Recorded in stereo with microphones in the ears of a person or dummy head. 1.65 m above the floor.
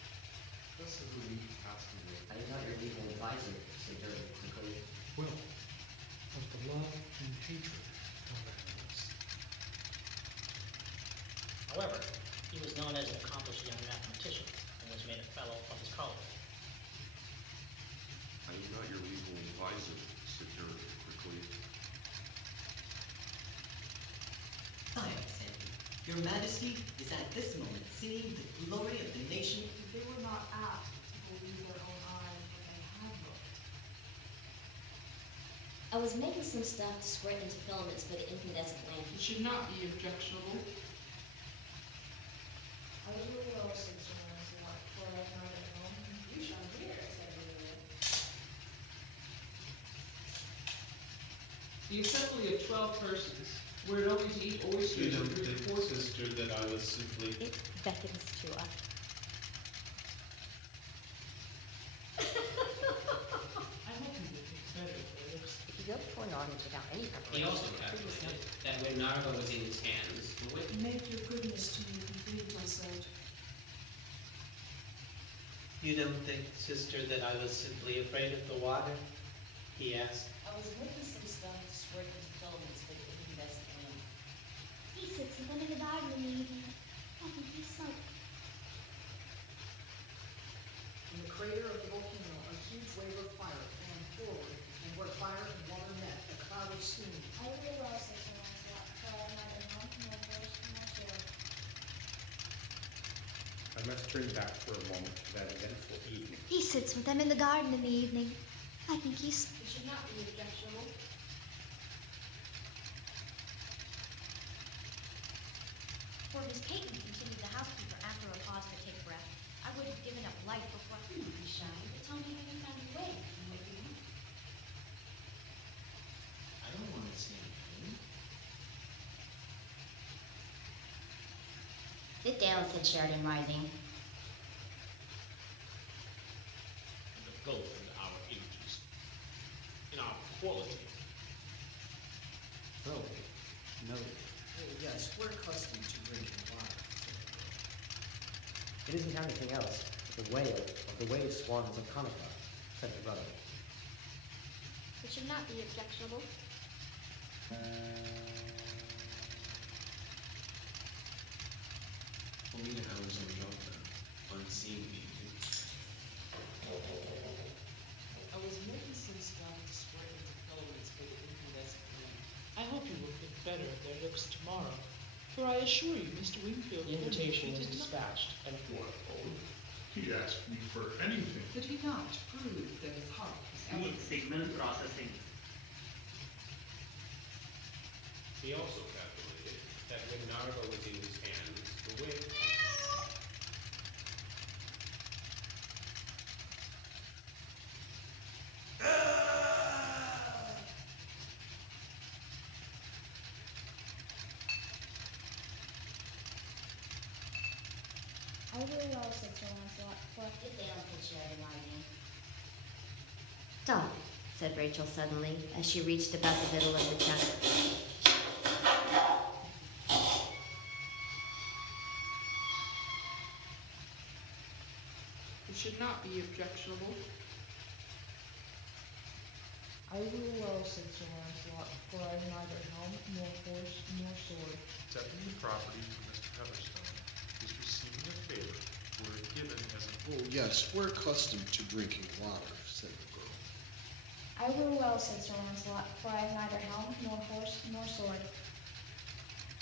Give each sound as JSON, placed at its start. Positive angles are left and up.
{"t": 0.8, "sound": "a man speaking", "side_deg": 50, "distance_m": 1.6}
{"t": 2.3, "sound": "a man speaking", "side_deg": -20, "distance_m": 1.7}
{"t": 5.2, "sound": "a man speaking", "side_deg": -55, "distance_m": 0.8}
{"t": 11.7, "sound": "a man speaking", "side_deg": 0, "distance_m": 1.5}
{"t": 18.5, "sound": "a man speaking", "side_deg": -50, "distance_m": 0.8}
{"t": 24.9, "sound": "a man speaking", "side_deg": 80, "distance_m": 2.5}
{"t": 29.8, "sound": "a woman speaking", "side_deg": -65, "distance_m": 1.3}
{"t": 35.9, "sound": "a woman speaking", "side_deg": 50, "distance_m": 2.5}
{"t": 39.1, "sound": "a woman speaking", "side_deg": 55, "distance_m": 3.5}
{"t": 43.0, "sound": "a woman speaking", "side_deg": 60, "distance_m": 3.0}
{"t": 46.3, "sound": "a woman speaking", "side_deg": 65, "distance_m": 2.5}
{"t": 48.0, "sound": "a camera shutter", "side_deg": 30, "distance_m": 2.5}
{"t": 51.9, "sound": "a woman speaking", "side_deg": 65, "distance_m": 1.2}
{"t": 54.9, "sound": "a man speaking", "side_deg": 45, "distance_m": 3.0}
{"t": 57.4, "sound": "a woman speaking", "side_deg": 30, "distance_m": 0.6}
{"t": 62.2, "sound": "a giggle", "side_deg": 40, "distance_m": 1.0}
{"t": 63.9, "sound": "a woman speaking", "side_deg": 10, "distance_m": 3.0}
{"t": 65.7, "sound": "a man speaking", "side_deg": 15, "distance_m": 0.8}
{"t": 67.3, "sound": "a man speaking", "side_deg": 60, "distance_m": 2.5}
{"t": 70.7, "sound": "a woman speaking", "side_deg": -60, "distance_m": 1.4}
{"t": 75.8, "sound": "a man speaking", "side_deg": 15, "distance_m": 2.5}
{"t": 80.5, "sound": "a woman speaking", "side_deg": 20, "distance_m": 3.5}
{"t": 85.0, "sound": "a woman speaking", "side_deg": -25, "distance_m": 1.2}
{"t": 91.1, "sound": "a woman speaking", "side_deg": -25, "distance_m": 1.5}
{"t": 97.3, "sound": "a woman speaking", "side_deg": 40, "distance_m": 3.0}
{"t": 103.8, "sound": "a man speaking", "side_deg": 50, "distance_m": 1.0}
{"t": 106.5, "sound": "a woman speaking", "side_deg": 65, "distance_m": 0.5}
{"t": 109.6, "sound": "a woman speaking", "side_deg": 40, "distance_m": 4.0}
{"t": 116.3, "sound": "a woman speaking", "side_deg": 70, "distance_m": 1.1}
{"t": 121.1, "sound": "a woman speaking", "side_deg": 25, "distance_m": 3.5}
{"t": 126.6, "sound": "a man speaking", "side_deg": 30, "distance_m": 3.0}
{"t": 132.2, "sound": "a woman speaking", "side_deg": -70, "distance_m": 0.8}
{"t": 137.2, "sound": "a man speaking", "side_deg": 50, "distance_m": 1.3}
{"t": 142.8, "sound": "a man speaking", "side_deg": -25, "distance_m": 0.5}
{"t": 144.5, "sound": "a man speaking", "side_deg": 80, "distance_m": 1.5}
{"t": 148.9, "sound": "a man speaking", "side_deg": 50, "distance_m": 0.7}
{"t": 155.0, "sound": "a woman speaking", "side_deg": 25, "distance_m": 0.8}
{"t": 157.5, "sound": "a guitar", "side_deg": -10, "distance_m": 0.9}
{"t": 162.5, "sound": "a man speaking", "side_deg": 35, "distance_m": 1.8}
{"t": 165.4, "sound": "writing", "side_deg": -45, "distance_m": 1.7}
{"t": 168.3, "sound": "a woman speaking", "side_deg": 60, "distance_m": 1.3}
{"t": 172.6, "sound": "a woman speaking", "side_deg": -30, "distance_m": 0.8}
{"t": 176.8, "sound": "a woman speaking", "side_deg": -25, "distance_m": 1.0}
{"t": 178.7, "sound": "a man speaking", "side_deg": 50, "distance_m": 2.0}
{"t": 181.5, "sound": "a woman speaking", "side_deg": 5, "distance_m": 2.5}
{"t": 183.6, "sound": "a man speaking", "side_deg": 75, "distance_m": 1.4}
{"t": 188.4, "sound": "a man speaking", "side_deg": -35, "distance_m": 0.9}
{"t": 192.3, "sound": "a cat meowing", "side_deg": 30, "distance_m": 3.0}
{"t": 198.8, "sound": "a shout", "side_deg": -65, "distance_m": 1.3}
{"t": 204.5, "sound": "a clink", "side_deg": 5, "distance_m": 0.7}
{"t": 208.5, "sound": "a woman speaking", "side_deg": -35, "distance_m": 0.6}
{"t": 210.4, "sound": "a woman speaking", "side_deg": 25, "distance_m": 3.5}
{"t": 213.7, "sound": "a woman speaking", "side_deg": 45, "distance_m": 0.8}
{"t": 216.2, "sound": "chopping", "side_deg": -40, "distance_m": 0.8}
{"t": 220.3, "sound": "a squeak", "side_deg": 25, "distance_m": 1.2}
{"t": 225.5, "sound": "a woman speaking", "side_deg": 50, "distance_m": 1.0}
{"t": 229.9, "sound": "a woman speaking", "side_deg": 15, "distance_m": 0.6}
{"t": 234.9, "sound": "a man speaking", "side_deg": 60, "distance_m": 1.0}
{"t": 240.0, "sound": "a man speaking", "side_deg": -50, "distance_m": 0.6}
{"t": 244.4, "sound": "a woman speaking", "side_deg": 35, "distance_m": 1.1}